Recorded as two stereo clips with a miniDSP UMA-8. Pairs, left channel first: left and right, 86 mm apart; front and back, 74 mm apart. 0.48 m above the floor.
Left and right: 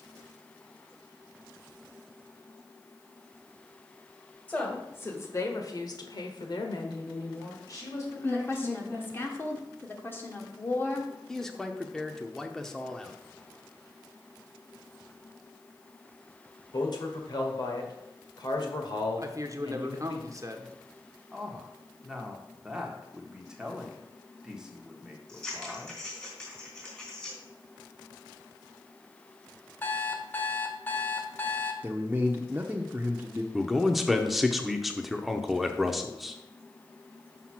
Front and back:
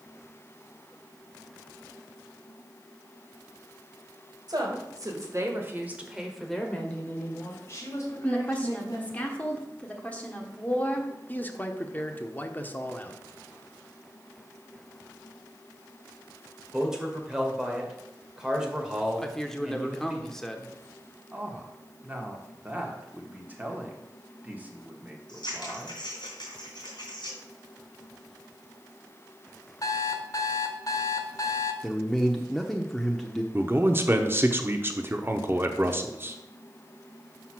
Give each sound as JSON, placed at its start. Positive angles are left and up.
{"t": 4.5, "sound": "a woman speaking", "azimuth_deg": 160, "distance_m": 2.0}
{"t": 8.2, "sound": "a woman speaking", "azimuth_deg": 50, "distance_m": 1.4}
{"t": 11.3, "sound": "a man speaking", "azimuth_deg": 10, "distance_m": 0.7}
{"t": 16.7, "sound": "a man speaking", "azimuth_deg": 100, "distance_m": 1.6}
{"t": 19.2, "sound": "a man speaking", "azimuth_deg": -80, "distance_m": 0.9}
{"t": 21.3, "sound": "a man speaking", "azimuth_deg": -155, "distance_m": 1.3}
{"t": 25.3, "sound": "scissors", "azimuth_deg": 10, "distance_m": 3.5}
{"t": 29.8, "sound": "an alarm clock", "azimuth_deg": 25, "distance_m": 0.8}
{"t": 31.8, "sound": "a man speaking", "azimuth_deg": -80, "distance_m": 0.7}
{"t": 33.5, "sound": "a man speaking", "azimuth_deg": -175, "distance_m": 0.7}